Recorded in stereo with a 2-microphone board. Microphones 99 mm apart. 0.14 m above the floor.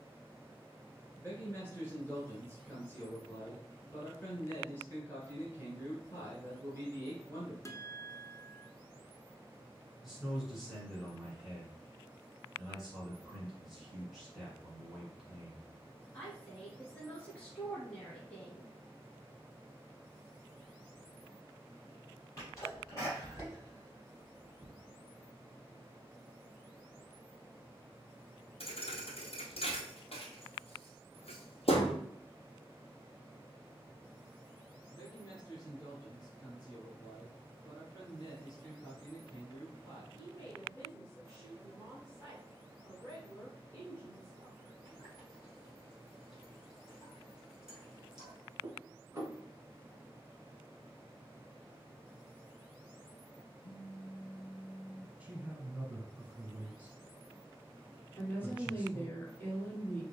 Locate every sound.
1.2 s a man speaking: 25° left (ahead or behind), 1.4 m
7.7 s a guitar: 30° left (ahead or behind), 0.5 m
10.0 s a man speaking: 5° right (ahead or behind), 1.6 m
16.1 s a woman speaking: 15° left (ahead or behind), 2 m
22.4 s a sneeze: 30° left (ahead or behind), 2.5 m
28.6 s a thud: 80° left, 1.2 m
34.9 s a man speaking: 30° left (ahead or behind), 1.4 m
40.1 s a woman speaking: 25° left (ahead or behind), 1.6 m
44.9 s a running tap: 30° left (ahead or behind), 2.5 m
48.6 s dishes clattering: 25° right (ahead or behind), 0.9 m
53.6 s a phone buzzing: 60° left (ahead or behind), 0.7 m
55.2 s a man speaking: 15° right (ahead or behind), 1.2 m
58.2 s a woman speaking: 20° left (ahead or behind), 1.6 m